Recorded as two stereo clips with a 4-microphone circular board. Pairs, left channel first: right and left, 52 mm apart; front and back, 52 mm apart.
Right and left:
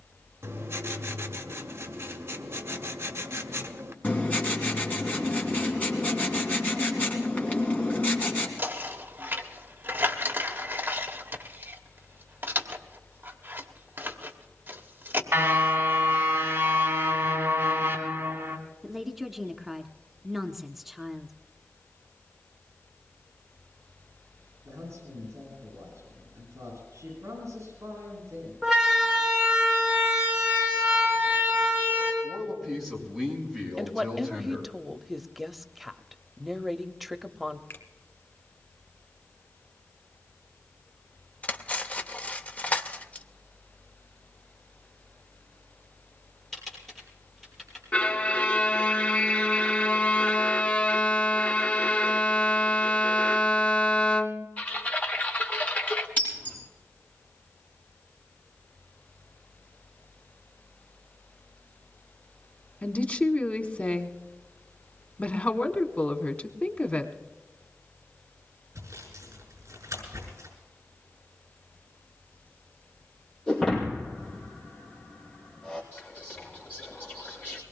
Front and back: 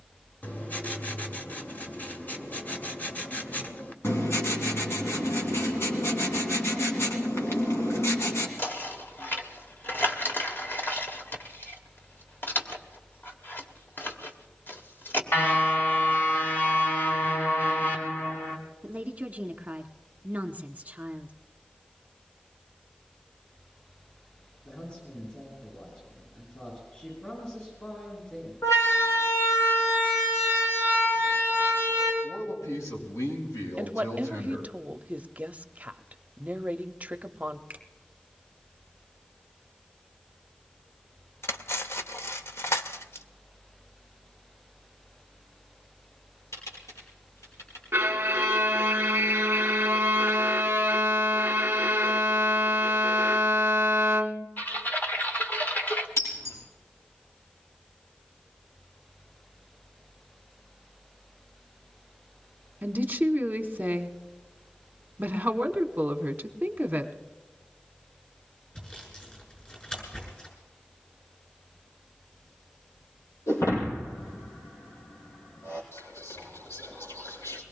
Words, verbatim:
But Lady Georgina cried, "Nonsense, child." The huntsman turned to watch them and thought, "She promises fine things." Boil a piece of lean veal and whatever he told, his guests capped, narrating trick upon And did she really say? But how wonderful of her to think of it.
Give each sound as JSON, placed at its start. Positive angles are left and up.
{"t": 0.4, "sound": "writing", "azimuth_deg": 55, "distance_m": 1.4}
{"t": 4.0, "sound": "writing", "azimuth_deg": -30, "distance_m": 3.0}
{"t": 8.6, "sound": "knocking", "azimuth_deg": 40, "distance_m": 1.5}
{"t": 15.3, "sound": "a car horn", "azimuth_deg": 45, "distance_m": 2.5}
{"t": 18.8, "sound": "a woman speaking", "azimuth_deg": 175, "distance_m": 1.1}
{"t": 24.6, "sound": "a man speaking", "azimuth_deg": 65, "distance_m": 10.0}
{"t": 28.6, "sound": "a siren", "azimuth_deg": 0, "distance_m": 3.5}
{"t": 32.2, "sound": "a man speaking", "azimuth_deg": -5, "distance_m": 5.5}
{"t": 33.8, "sound": "a woman speaking", "azimuth_deg": 180, "distance_m": 0.7}
{"t": 37.7, "sound": "a finger snap", "azimuth_deg": -125, "distance_m": 1.7}
{"t": 41.4, "sound": "cutlery clinking", "azimuth_deg": -30, "distance_m": 0.7}
{"t": 46.5, "sound": "typing on a keyboard", "azimuth_deg": -10, "distance_m": 5.0}
{"t": 47.9, "sound": "a violin", "azimuth_deg": -145, "distance_m": 1.0}
{"t": 54.6, "sound": "typing on a keyboard", "azimuth_deg": -40, "distance_m": 1.7}
{"t": 56.2, "sound": "breaking glass", "azimuth_deg": -30, "distance_m": 8.5}
{"t": 62.8, "sound": "a woman speaking", "azimuth_deg": -135, "distance_m": 1.3}
{"t": 68.8, "sound": "sawing", "azimuth_deg": 70, "distance_m": 6.0}
{"t": 73.5, "sound": "breaking glass", "azimuth_deg": -10, "distance_m": 5.5}
{"t": 75.9, "sound": "whispering", "azimuth_deg": -30, "distance_m": 7.5}